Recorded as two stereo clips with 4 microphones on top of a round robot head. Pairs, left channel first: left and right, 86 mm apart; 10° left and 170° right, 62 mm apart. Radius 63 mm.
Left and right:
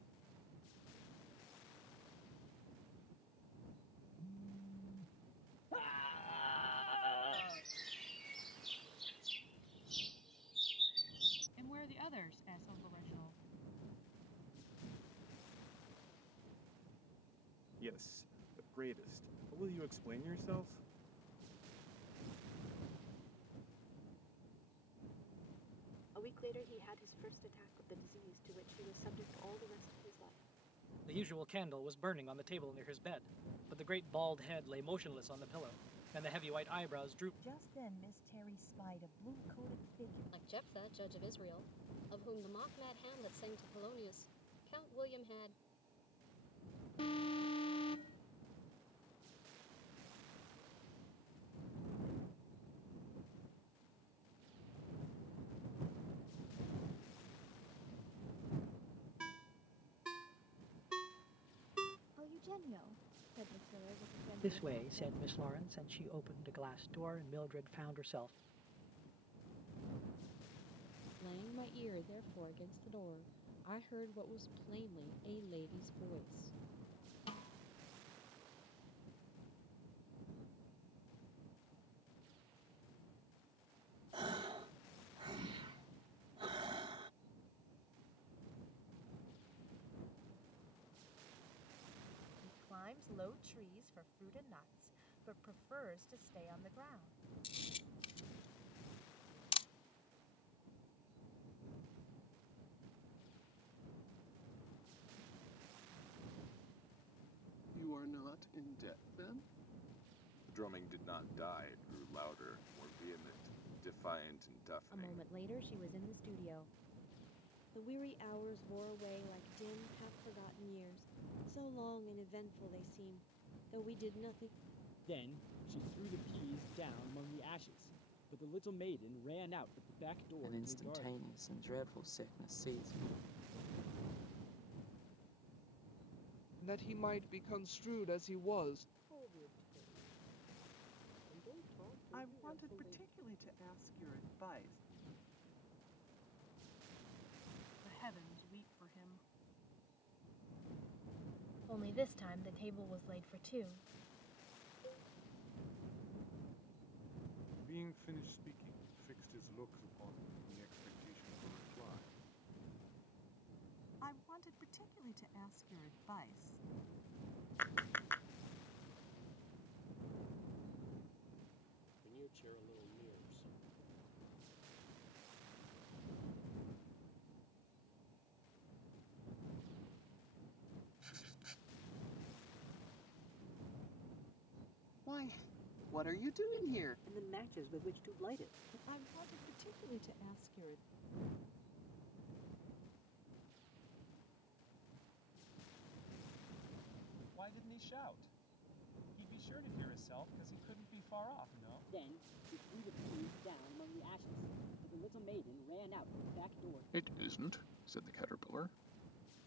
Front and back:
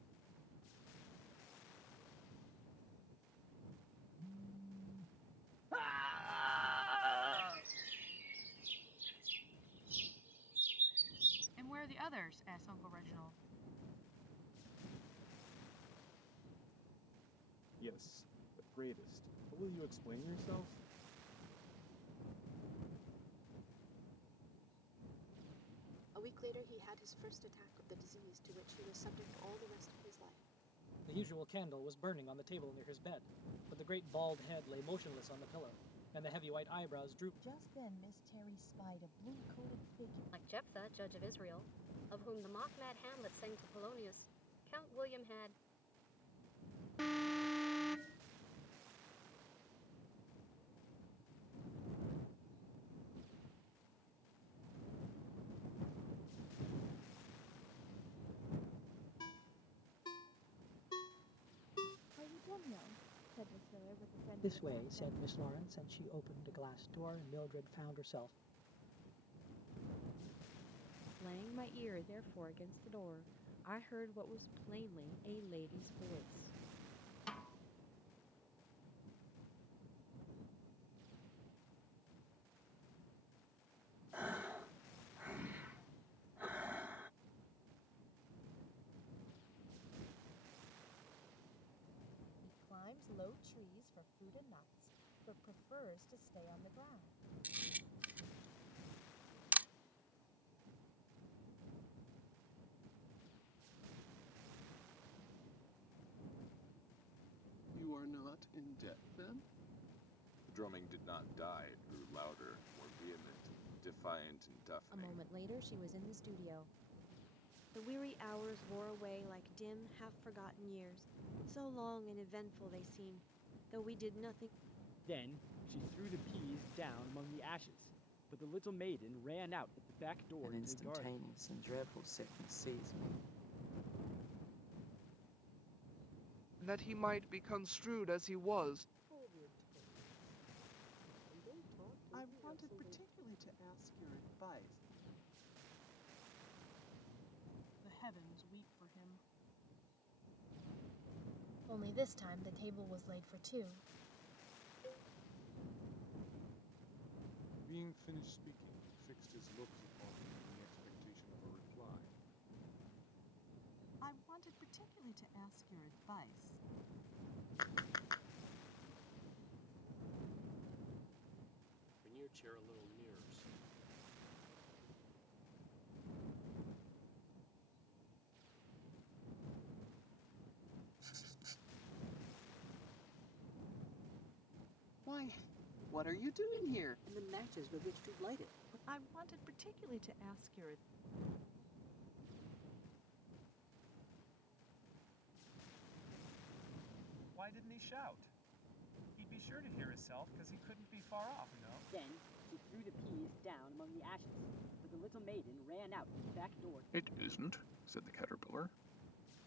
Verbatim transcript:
And where are the others? Asked Uncle Reginald. Yes, the greatest. But will you explain yourself? A week later, he had his first attack of the disease to which he was subject all the rest of his life. The usual candle was burning on the table near his bed, but the great bald head lay motionless on the pillow, and the heavy white eyebrows drooped. Just then Miss Terry spied a blue-coated figure. Like Jephthah, judge of Israel, of whom the mock-mad Hamlet sang to Polonius, Count William had... said Miss Miller with a friendly This way, said Miss Lawrence, and she opened a glass door, and Mildred found herself laying my ear, therefore, against the door. I heard what was plainly a lady's voice. Climbs low trees for fruit and nuts, but prefers to stay on the ground. You are not in debt, then? The drumming did not die. It grew louder, more vehement, defiant and deafening. A moment later, she was in the studio. The weary hours wore away like dim, half-forgotten years. So long and eventful they seemed, though we did nothing. Then she threw the peas down among the ashes, but the little maiden ran out at the back door. An instantaneous and dreadful sickness seized me. And that he might be construed as he was. I wanted particularly to ask your advice. The heavens weep for him. Only this time the table was laid for two. Being finished speaking, he fixed his looks upon me in the expectation of a reply. I wanted particularly to ask your advice. Bring your chair a little nearer, sir. Why, what are you doing here? And the matches with which to light it. I wanted particularly to ask your... Why didn't he shout? He'd be sure to hear himself, because he couldn't be far off, no? Then she threw the peas down among the ashes, but the little maiden ran out the back door. It isn't, said the caterpillar.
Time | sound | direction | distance
4.2 | a phone buzzing | 105° left | ?
5.7 | a scream | 115° left | ?
7.3 | a bird | 175° left | ?
11.6 | a woman speaking | 100° left | ?
17.8 | a man speaking | 30° right | ?
26.1 | a woman speaking | 160° left | ?
31.1 | a man speaking | 10° right | ?
37.4 | a woman speaking | 30° left | ?
40.3 | a woman speaking | 70° left | ?
47.0 | an alarm | 100° left | ?
59.2 | a ringtone | 10° right | ?
62.2 | a woman speaking | 50° right | ?
64.4 | a man speaking | 15° right | ?
71.2 | a woman speaking | 65° left | ?
77.3 | a snare drum | 85° left | ?
84.1 | a gasp | 100° right | ?
92.4 | a woman speaking | 15° right | ?
97.4 | a camera shutter | 125° left | ?
107.7 | a woman speaking | 40° left | ?
110.5 | a man speaking | 35° left | ?
114.9 | a woman speaking | 165° left | ?
117.8 | a woman speaking | 85° left | ?
125.1 | a man speaking | 80° left | ?
130.4 | a man speaking | 45° left | ?
136.6 | a woman speaking | 115° left | ?
139.1 | a woman speaking | 170° left | ?
142.1 | a woman speaking | 25° left | ?
147.8 | a woman speaking | 25° left | ?
151.7 | a woman speaking | 170° left | ?
154.8 | a cowbell | 70° left | ?
157.6 | a man speaking | 25° left | ?
164.0 | a woman speaking | 35° left | ?
167.6 | a clap | 25° left | ?
172.0 | a man speaking | 100° left | ?
181.0 | writing | 170° right | ?
185.1 | a woman speaking | 40° left | ?
187.1 | a man speaking | 160° left | ?
188.9 | a woman speaking | 115° left | ?
197.3 | a man speaking | 140° left | ?
201.9 | a man speaking | 75° left | ?
206.9 | a man speaking | 45° left | ?